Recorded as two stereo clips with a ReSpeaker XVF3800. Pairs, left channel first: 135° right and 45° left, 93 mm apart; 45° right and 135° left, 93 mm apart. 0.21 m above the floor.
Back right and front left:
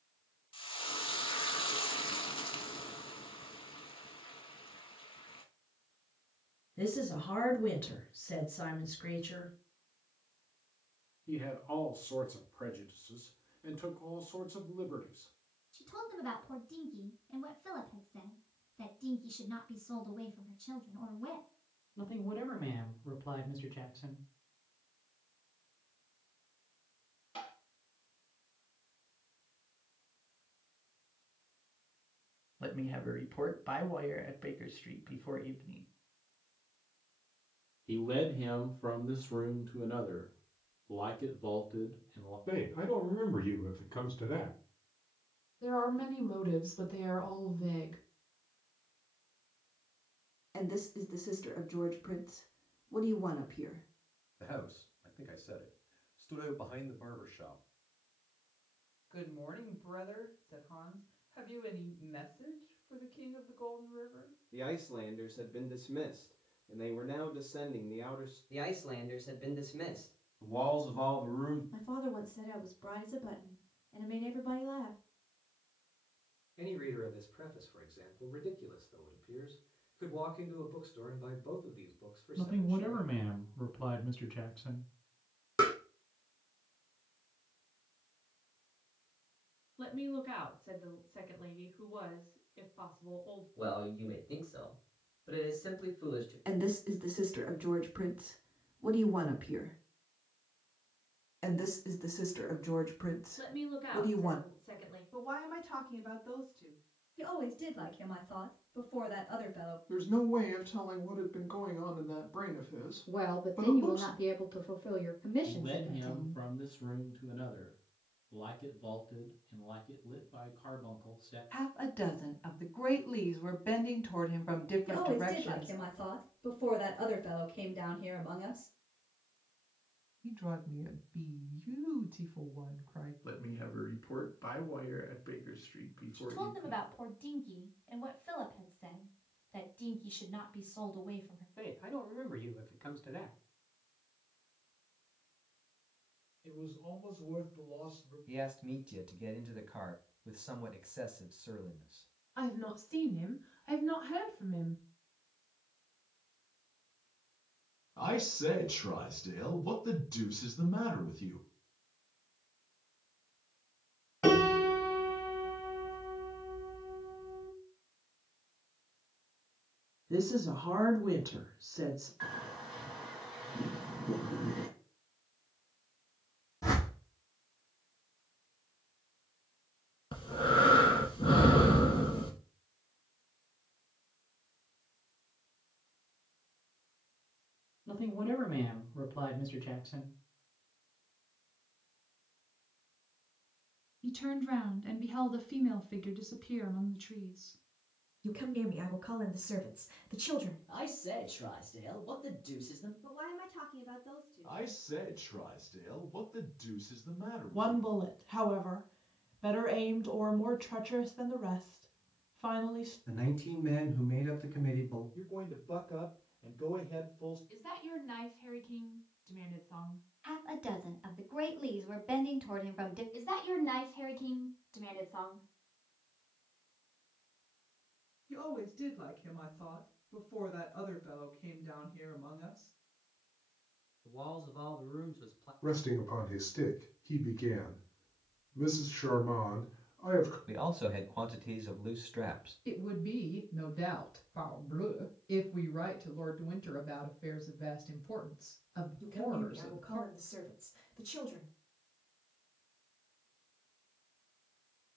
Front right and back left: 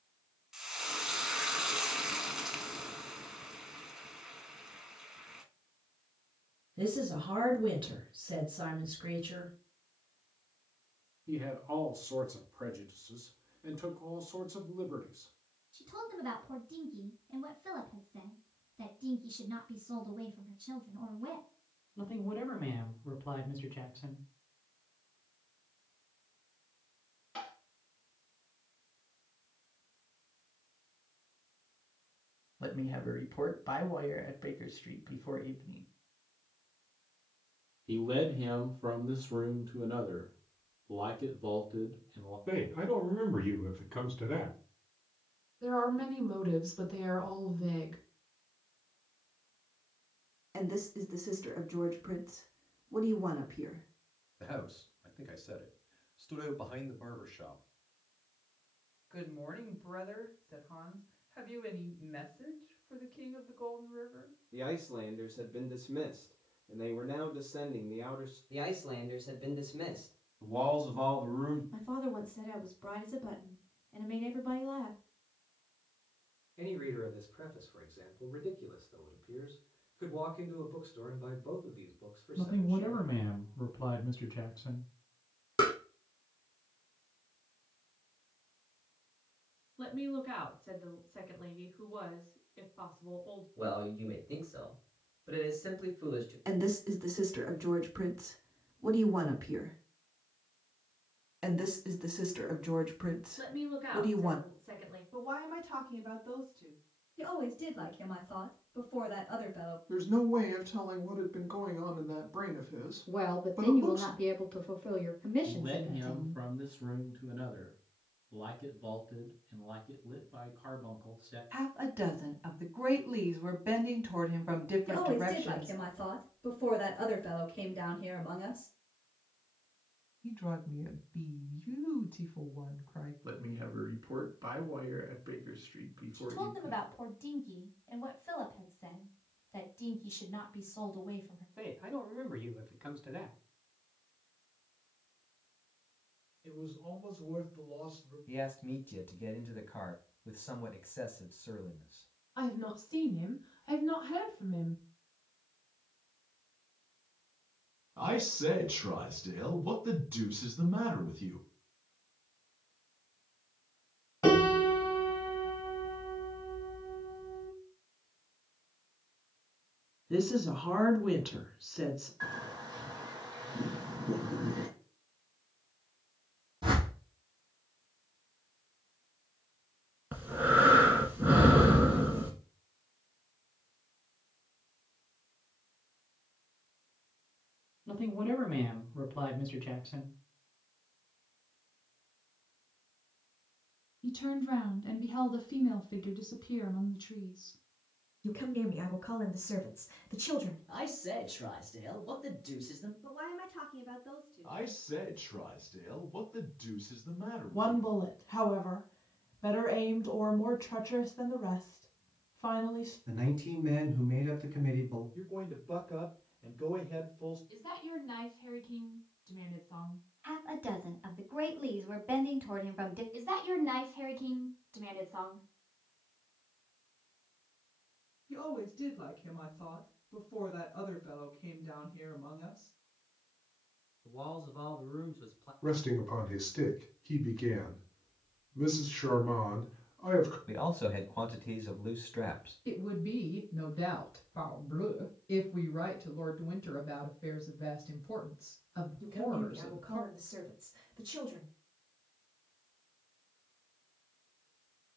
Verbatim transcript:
"This is a hard winter," said Simon Screecher. He had all sorts of prejudices and took all sorts of liberties. She told them about poor Dinky and what Philip had said, that Dinky should not be sold away from her children or whipped. "Nothing whatever, ma'am," replied Mister Jackson. Let me have a report by wire at Baker Street before evening." He led him from this room to another, like it vaulted and locked. "Say, I don't remember you, if it comes to that." "There are many motives, but they are all vague." "And this is the sister of George Prince. What do you want up here?" "The house, I think I said it, stood out behind the barber shop." "Good morning, brother," said Hans. "Have you any message for the King of the Golden River?" The Icelanders had been dismissed, and they were now descending the outer... The Icelanders had been dismissed. The walls of all the rooms... My father once said I was bright as a button, and I made everybody laugh. Any reader of this preface, for example, ridiculous though it appears, could walk into a bookstore and buy both of these books for "Nothing whatever, ma'am," replied Mister Jackson. "Let me look out," said the second lady, who was, if possible, old. "Well, you may think so, but it is simply foolish to..." "And this is the sister of George Prince. What do you want up here?" "And this is the sister of George Prince. Let me look out." "What do you want?" The second lady. "But why am I talking about those two?" "You always did like him, I thought, before that other fellow..." "There's no way of telling what had been going on in that brain of his." "Well, but, but then you looks... will not be able to fulfill your commission." He led him from this room to another, like it vaulted and like it lit by carbuncle steps. Half a dozen of the great leaves were bending toward him from different directions. "You always did like him, I thought, before that other fellow came down here among us." "He drawed me a beautiful one," cried. "Let me have a report by wire at Baker Street before..." She told evening. them about poor Dinky and what Philip had said, that Dinky should not be sold away from her. "Say, I don't remember you, if it comes to that." "It was almost worth the loss of..." He asked Mitya to get into the cart with somewhat excessive surliness. "I have not seen him. I have not heard from him." "I said, Trysdale, what the deuce is the matter with you?" "This is a hard winter," said... "Nothing whatever, ma'am," replied Mister Jackson. He turned round and beheld a female figure disappear among the trees. "You come near me, I will call in the servants, the children..." "I say, Trysdale, what the deuce is the..." "But why am I talking about those two?" "I said, Trysdale, what the deuce is the matter with you?" One bullet, however, better aimed or more treacherous than the rest, finally... The nineteen men who made up the committee... "You're going to buck up and go ahead full..." "Is that your knife, Harry King?" demanded Thong. Half a dozen of the great leaves were bending toward him from... "Is that your knife, Harry King?" demanded Thong. "You always did like him, I thought, before that other fellow came down here among us." The walls of all the rooms was... Resting upon his stick, he began. "Missus Sharman, I have..." We also had quantities of loose straps. "It would be, no doubt, parbleu, if we write to Lord de Winter about affairs of vast importance, of the... You come near me, I will call in the servants, the children..."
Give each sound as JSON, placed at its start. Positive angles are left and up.
{"t": 0.5, "sound": "frying", "azimuth_deg": -140, "distance_m": 0.6}
{"t": 6.8, "sound": "a woman speaking", "azimuth_deg": 165, "distance_m": 2.5}
{"t": 11.3, "sound": "a man speaking", "azimuth_deg": 165, "distance_m": 1.5}
{"t": 15.7, "sound": "a woman speaking", "azimuth_deg": 150, "distance_m": 2.5}
{"t": 22.0, "sound": "a man speaking", "azimuth_deg": -100, "distance_m": 1.5}
{"t": 27.4, "sound": "tapping", "azimuth_deg": -125, "distance_m": 2.5}
{"t": 32.6, "sound": "a man speaking", "azimuth_deg": -70, "distance_m": 1.3}
{"t": 37.9, "sound": "a man speaking", "azimuth_deg": 170, "distance_m": 1.6}
{"t": 42.5, "sound": "a man speaking", "azimuth_deg": -130, "distance_m": 2.0}
{"t": 45.6, "sound": "a woman speaking", "azimuth_deg": -135, "distance_m": 3.0}
{"t": 50.5, "sound": "a woman speaking", "azimuth_deg": 180, "distance_m": 1.5}
{"t": 54.4, "sound": "a man speaking", "azimuth_deg": -135, "distance_m": 1.0}
{"t": 59.1, "sound": "a woman speaking", "azimuth_deg": -125, "distance_m": 3.5}
{"t": 64.5, "sound": "a man speaking", "azimuth_deg": 180, "distance_m": 1.6}
{"t": 68.5, "sound": "a man speaking", "azimuth_deg": 165, "distance_m": 2.5}
{"t": 70.4, "sound": "a man speaking", "azimuth_deg": -165, "distance_m": 1.8}
{"t": 71.7, "sound": "a woman speaking", "azimuth_deg": -120, "distance_m": 1.7}
{"t": 76.6, "sound": "a man speaking", "azimuth_deg": -110, "distance_m": 3.0}
{"t": 82.4, "sound": "a man speaking", "azimuth_deg": -55, "distance_m": 1.4}
{"t": 85.6, "sound": "tapping", "azimuth_deg": -90, "distance_m": 1.2}
{"t": 89.8, "sound": "a woman speaking", "azimuth_deg": -115, "distance_m": 3.5}
{"t": 93.6, "sound": "a man speaking", "azimuth_deg": -175, "distance_m": 2.5}
{"t": 96.5, "sound": "a woman speaking", "azimuth_deg": 105, "distance_m": 1.3}
{"t": 101.4, "sound": "a woman speaking", "azimuth_deg": -155, "distance_m": 1.1}
{"t": 103.4, "sound": "a woman speaking", "azimuth_deg": -155, "distance_m": 2.5}
{"t": 105.1, "sound": "a woman speaking", "azimuth_deg": 150, "distance_m": 1.6}
{"t": 107.2, "sound": "a woman speaking", "azimuth_deg": -105, "distance_m": 3.0}
{"t": 109.9, "sound": "a woman speaking", "azimuth_deg": 170, "distance_m": 1.5}
{"t": 113.1, "sound": "a woman speaking", "azimuth_deg": -120, "distance_m": 2.0}
{"t": 115.5, "sound": "a man speaking", "azimuth_deg": -155, "distance_m": 2.5}
{"t": 121.5, "sound": "a woman speaking", "azimuth_deg": 175, "distance_m": 1.1}
{"t": 124.9, "sound": "a woman speaking", "azimuth_deg": -115, "distance_m": 3.0}
{"t": 130.2, "sound": "a woman speaking", "azimuth_deg": 0, "distance_m": 1.1}
{"t": 133.2, "sound": "a man speaking", "azimuth_deg": 175, "distance_m": 1.8}
{"t": 136.1, "sound": "a woman speaking", "azimuth_deg": -75, "distance_m": 1.5}
{"t": 141.6, "sound": "a man speaking", "azimuth_deg": -170, "distance_m": 1.1}
{"t": 146.4, "sound": "a man speaking", "azimuth_deg": -135, "distance_m": 3.0}
{"t": 148.3, "sound": "a man speaking", "azimuth_deg": -15, "distance_m": 1.0}
{"t": 152.4, "sound": "a woman speaking", "azimuth_deg": -85, "distance_m": 2.0}
{"t": 158.0, "sound": "a man speaking", "azimuth_deg": -165, "distance_m": 1.8}
{"t": 164.2, "sound": "a piano", "azimuth_deg": -85, "distance_m": 2.0}
{"t": 170.1, "sound": "a woman speaking", "azimuth_deg": 55, "distance_m": 1.3}
{"t": 172.2, "sound": "a bird", "azimuth_deg": 135, "distance_m": 1.6}
{"t": 176.6, "sound": "a whoosh", "azimuth_deg": 170, "distance_m": 1.6}
{"t": 180.1, "sound": "breathing", "azimuth_deg": -155, "distance_m": 1.1}
{"t": 187.9, "sound": "a man speaking", "azimuth_deg": -120, "distance_m": 1.8}
{"t": 194.0, "sound": "a woman speaking", "azimuth_deg": -55, "distance_m": 1.4}
{"t": 198.2, "sound": "a woman speaking", "azimuth_deg": -30, "distance_m": 1.6}
{"t": 200.7, "sound": "a man speaking", "azimuth_deg": -130, "distance_m": 3.0}
{"t": 203.0, "sound": "a woman speaking", "azimuth_deg": -120, "distance_m": 3.0}
{"t": 204.4, "sound": "a man speaking", "azimuth_deg": -110, "distance_m": 1.9}
{"t": 207.5, "sound": "a woman speaking", "azimuth_deg": -50, "distance_m": 1.5}
{"t": 213.1, "sound": "a man speaking", "azimuth_deg": 160, "distance_m": 2.5}
{"t": 215.1, "sound": "a man speaking", "azimuth_deg": -135, "distance_m": 2.5}
{"t": 217.5, "sound": "a woman speaking", "azimuth_deg": -80, "distance_m": 2.0}
{"t": 220.2, "sound": "a woman speaking", "azimuth_deg": 100, "distance_m": 1.1}
{"t": 223.1, "sound": "a woman speaking", "azimuth_deg": 180, "distance_m": 1.4}
{"t": 228.3, "sound": "a woman speaking", "azimuth_deg": -90, "distance_m": 2.5}
{"t": 234.1, "sound": "a man speaking", "azimuth_deg": -100, "distance_m": 1.8}
{"t": 235.6, "sound": "a man speaking", "azimuth_deg": -130, "distance_m": 1.8}
{"t": 240.5, "sound": "a man speaking", "azimuth_deg": -15, "distance_m": 1.1}
{"t": 242.7, "sound": "a woman speaking", "azimuth_deg": -100, "distance_m": 3.0}
{"t": 249.0, "sound": "a woman speaking", "azimuth_deg": 170, "distance_m": 2.5}